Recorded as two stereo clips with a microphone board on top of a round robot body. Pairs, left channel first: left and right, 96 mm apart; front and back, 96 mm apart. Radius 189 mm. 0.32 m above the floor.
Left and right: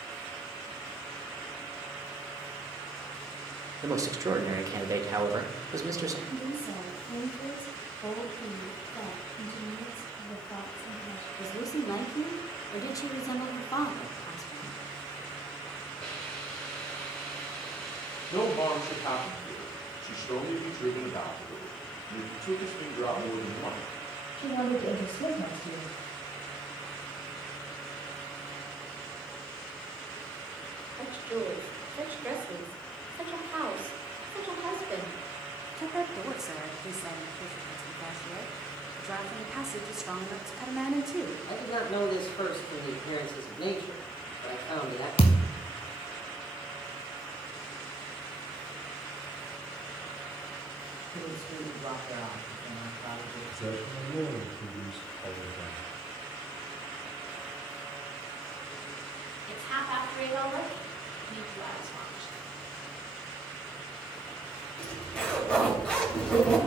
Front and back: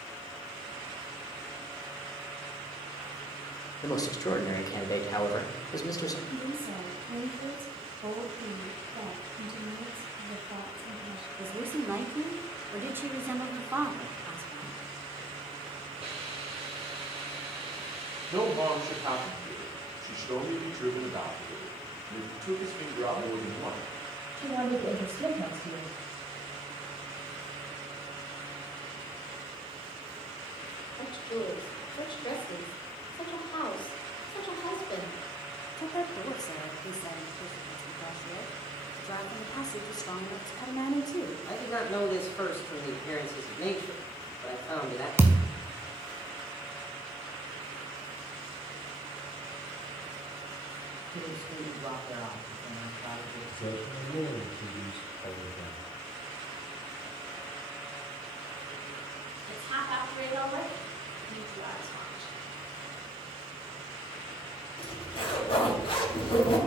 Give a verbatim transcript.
The most extraordinary candidate, however, was Mister So, Winifred's bold being fed into minutes of the thoughts and passions. Was Lucy like him, or did she resemble her father? Asked one. No harm should happen to her. She should only be driven about a little, and if he took his finger out more than one. She wanted to enter Slipknot's field. Such jewels, such dresses, such a house, such a husband. To her door, sir, he said in his to cashier. The drive from the passage is strong enough to cut a man in two. I did not know this first from the appearances of nature, but I found it actually. People students drop their eyes from my prodigy. Judge my Lord to use all of them. It's half after eight already. Need to add as much.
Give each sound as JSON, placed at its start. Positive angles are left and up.
{"t": 3.8, "sound": "a man speaking", "azimuth_deg": -40, "distance_m": 1.5}
{"t": 6.3, "sound": "a woman speaking", "azimuth_deg": 160, "distance_m": 2.5}
{"t": 11.4, "sound": "a woman speaking", "azimuth_deg": 120, "distance_m": 1.6}
{"t": 16.0, "sound": "a hiss", "azimuth_deg": 170, "distance_m": 3.5}
{"t": 18.3, "sound": "a man speaking", "azimuth_deg": 135, "distance_m": 2.5}
{"t": 24.4, "sound": "a woman speaking", "azimuth_deg": 115, "distance_m": 3.0}
{"t": 31.0, "sound": "a woman speaking", "azimuth_deg": -20, "distance_m": 2.5}
{"t": 35.8, "sound": "a woman speaking", "azimuth_deg": -5, "distance_m": 1.7}
{"t": 41.5, "sound": "a man speaking", "azimuth_deg": 65, "distance_m": 3.0}
{"t": 45.2, "sound": "a thud", "azimuth_deg": 115, "distance_m": 0.6}
{"t": 51.1, "sound": "a man speaking", "azimuth_deg": -135, "distance_m": 3.0}
{"t": 53.5, "sound": "a man speaking", "azimuth_deg": 0, "distance_m": 2.5}
{"t": 59.5, "sound": "a woman speaking", "azimuth_deg": -170, "distance_m": 5.0}
{"t": 64.8, "sound": "a zipper", "azimuth_deg": 10, "distance_m": 3.0}